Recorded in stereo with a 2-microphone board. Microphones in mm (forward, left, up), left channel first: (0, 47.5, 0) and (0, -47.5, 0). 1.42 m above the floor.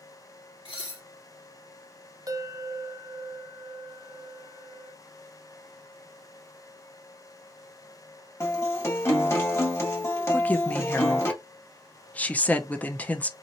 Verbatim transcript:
"Forgive me, Harold," she said with intense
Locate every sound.
0.7 s dishes clattering: 75° left (ahead or behind), 2.5 m
2.3 s a bell: 40° right (ahead or behind), 0.7 m
8.4 s a guitar: 30° left (ahead or behind), 1.7 m
10.3 s a woman speaking: 15° left (ahead or behind), 0.6 m